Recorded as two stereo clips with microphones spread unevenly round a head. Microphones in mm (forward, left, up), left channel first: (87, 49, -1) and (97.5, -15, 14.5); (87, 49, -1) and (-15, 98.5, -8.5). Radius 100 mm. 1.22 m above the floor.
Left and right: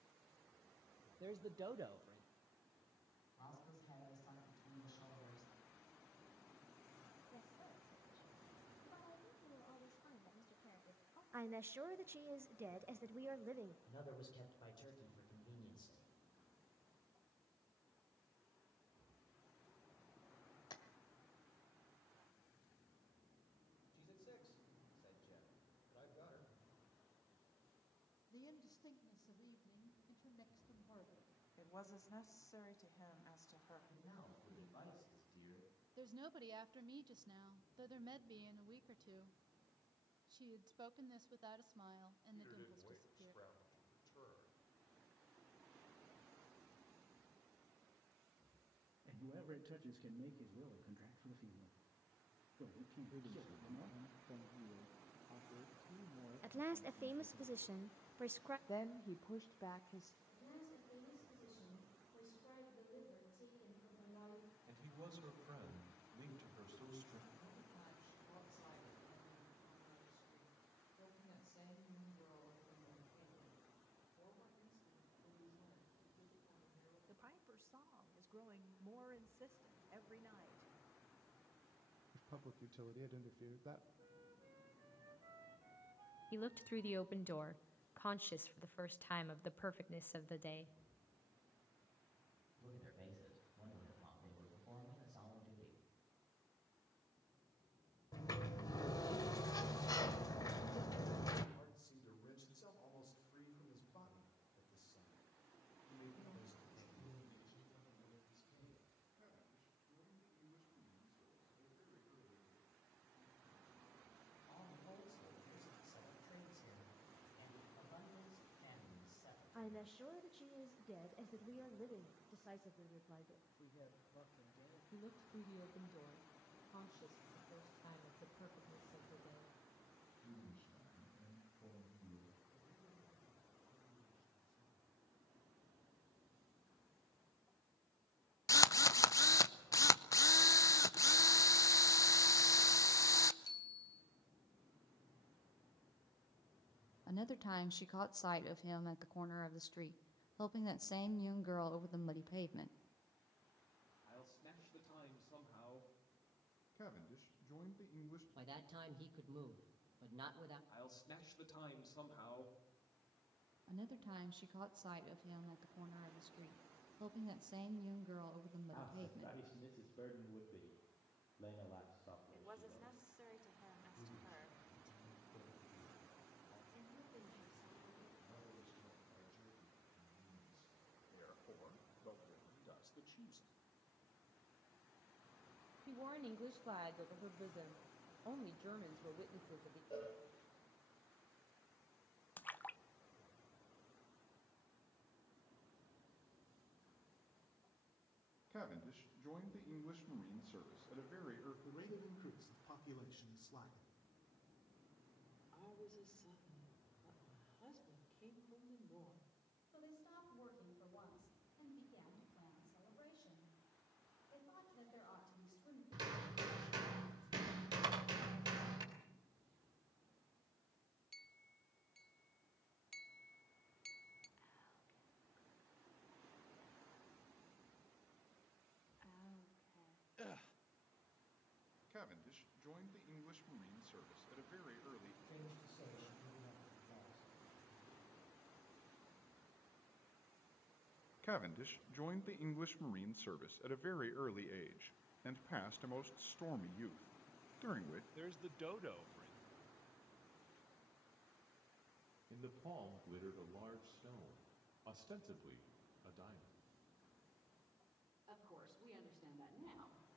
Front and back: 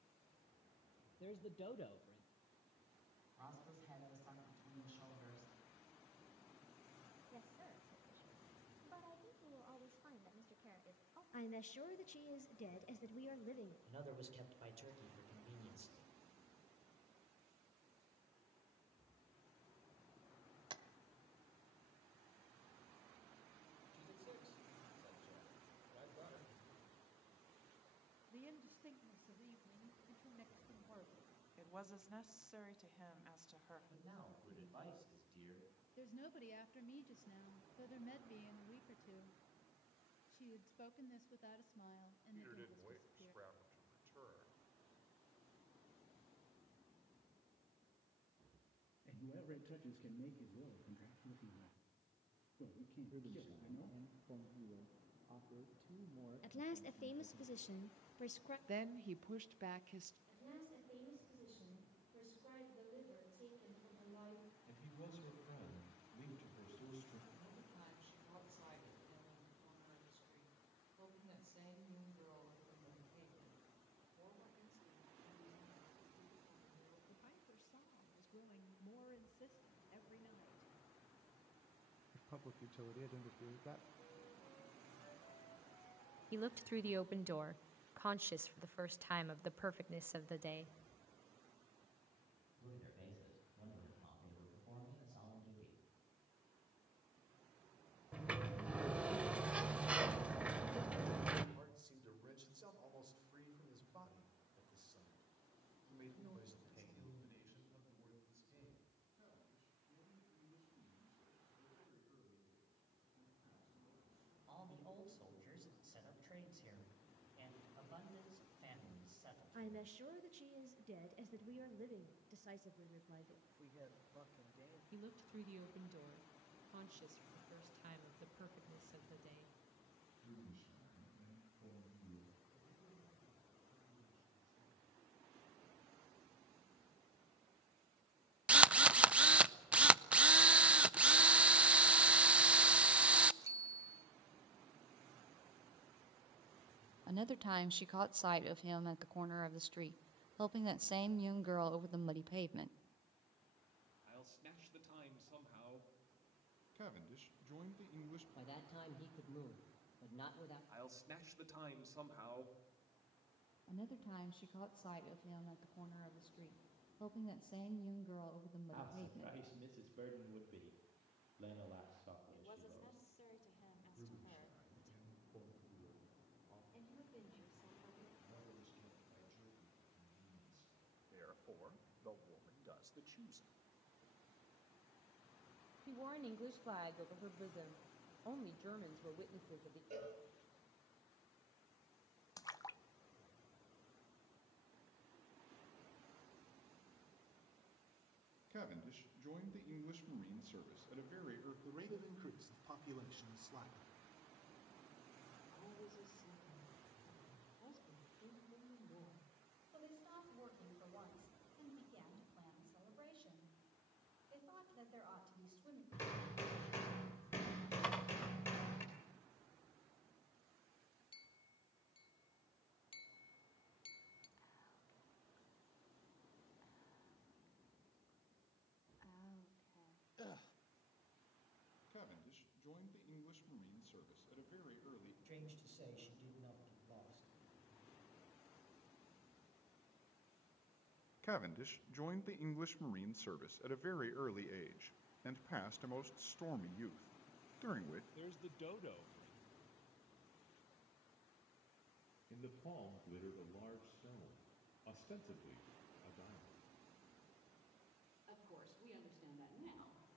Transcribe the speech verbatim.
There's the dodo. Roscoe's head was sunk between his shoulders. Yes, sir. But I think you will always find that Mister Carrick is... Oh. I'm as sure that she is dead as that we are living. Another was kept by Turkey for convenience. She's at six, said Jack. I've got her. The indistinctness of evening intermixed them horribly. It was as necessary to him as to her. And now, good advice, dear. There's nobody after me just now, though there may be in a week or two. She had spoken this without a smile, and Peter the dimples didn't wait for Scrapper to return. And whoever it touches can make his will contract for the female. So we can't really just from here. At last a famous physician prescribed... Then he pushed back his... At last a famous physician prescribed the liver taken from her life. And he was her friend, linked to her so strict... All the time she caught sight of Ellen on the street, poking that same young girl over the table. For what instant she was in the piper's song is growing more insistent every night. If public utility had interfered with that... He looked through the open door, conscious for the first time of the perfectness of the day. Look at their faces. One would have thought they were performing a solemn duty. His heart seemed to wrench itself almost free from his body at this sight. He made no place of pain illumination when the voices came. All the old soldiers set up trades here, and abundance families settled. I'm as sure that she is dead as that we are living, decisively replied it. If we had Buck and Garrett. He looked through the open door, conscious for the first time of the perfectness of the day. Rubenstein and Thornfield. Another time she caught sight of him at the corner of the street, helping that same young girl over the muddy pavement. I'll snatch the time somehow. Cavendish joined the English... By that time he could move, but not without... I'll snatch the time somehow. Another time she caught sight of him at the corner of the street, helping that same young girl over the muddy How pavement. How surprised Missus Burden would be. Lena laughed softly. It was as necessary to him as to her. And you avenge yourself for her? Another was kept by Turkey for convenience. Therefore, the woman does the choosing. He wore an English flag over her bosom. Only Germans were witnesses of the... Cavendish joined the English Marine Service at a very early... The rate of increase of population is slackening. Always is slackening, but my husband came from the north. So they stopped working for once and began to plan a celebration. They thought that there ought to be swimming. Okay. Cavendish joined the English Marine Service at a very early... Strange to say, she did not get lost. Cavendish joined the English Marine Service at a very early age, and passed a most stormy youth, during which... There's the dodo, Frank. In the palm glittered a large stone, ostensibly a diamond. Of course, we understand that now.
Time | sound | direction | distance
1.2 | a man speaking | 50° right | 0.7 m
3.4 | a woman speaking | 90° left | 9.5 m
7.3 | a woman speaking | 85° left | 1.9 m
11.3 | a woman speaking | 25° right | 1.1 m
13.9 | a man speaking | 130° left | 4 m
20.7 | tapping | 120° left | 1.4 m
23.9 | a man speaking | 120° left | 4 m
28.3 | a man speaking | 80° left | 2 m
31.6 | a woman speaking | 70° left | 2.5 m
33.9 | a man speaking | 115° left | 7.5 m
36.0 | a woman speaking | 70° right | 0.8 m
42.3 | a man speaking | 85° left | 4 m
49.0 | a man speaking | 70° right | 1.7 m
53.1 | a man speaking | 145° right | 1.4 m
56.4 | a woman speaking | 20° right | 0.7 m
58.7 | a woman speaking | 175° left | 0.7 m
60.3 | a woman speaking | 130° left | 6.5 m
64.7 | a man speaking | 70° right | 5 m
67.3 | a woman speaking | 125° left | 5 m
74.2 | a woman speaking | 135° left | 5.5 m
77.1 | a woman speaking | 25° right | 2.0 m
82.1 | a man speaking | 125° right | 1.0 m
84.0 | a flute | 90° right | 5 m
86.3 | a woman speaking | 95° left | 0.7 m
92.6 | a man speaking | 155° right | 9 m
98.1 | a sliding door | 75° left | 1.4 m
101.5 | a man speaking | 105° left | 6.5 m
106.6 | a man speaking | 90° left | 10 m
109.1 | a man speaking | 135° right | 10 m
114.5 | a man speaking | 110° left | 7.5 m
119.5 | a woman speaking | 170° right | 1.4 m
123.5 | a man speaking | 90° left | 3 m
124.9 | a woman speaking | 160° left | 1.3 m
130.2 | a man speaking | straight behind | 9 m
132.5 | a man speaking | 165° right | 8.5 m
138.5 | a drill | 75° left | 0.7 m
143.4 | a bicycle bell | 95° left | 5 m
147.1 | a woman speaking | 110° left | 0.7 m
154.0 | a man speaking | 155° left | 3 m
156.8 | a man speaking | 140° left | 1.3 m
158.3 | a man speaking | 90° right | 2 m
160.7 | a man speaking | 95° left | 3.5 m
163.7 | a woman speaking | 95° right | 1.1 m
168.7 | a man speaking | 155° left | 3 m
172.3 | a woman speaking | 5° right | 3.5 m
173.9 | a man speaking | 85° left | 4.5 m
176.7 | a woman speaking | 120° right | 3.5 m
178.2 | a man speaking | 160° right | 7.5 m
181.1 | a man speaking | 95° left | 2.5 m
185.9 | a woman speaking | 135° right | 1.0 m
189.9 | a cowbell | 170° left | 5 m
192.4 | a splash | 30° left | 0.6 m
198.5 | a man speaking | 170° right | 2.5 m
201.6 | a man speaking | 110° left | 3 m
205.5 | a woman speaking | 25° left | 3.5 m
209.7 | a woman speaking | 110° left | 6.5 m
215.9 | hammering | 105° right | 3 m
217.8 | dishes clattering | 110° right | 0.8 m
221.1 | a clink | 15° left | 1.5 m
224.4 | whispering | 35° left | 1.8 m
230.2 | a gasp | 25° left | 0.8 m
231.9 | a man speaking | straight ahead | 2.5 m
235.2 | a man speaking | 135° left | 5.5 m
241.2 | a man speaking | 45° left | 1.1 m
248.2 | a man speaking | straight ahead | 0.7 m
252.3 | a man speaking | 65° right | 1.9 m
258.3 | a woman speaking | 145° right | 4.5 m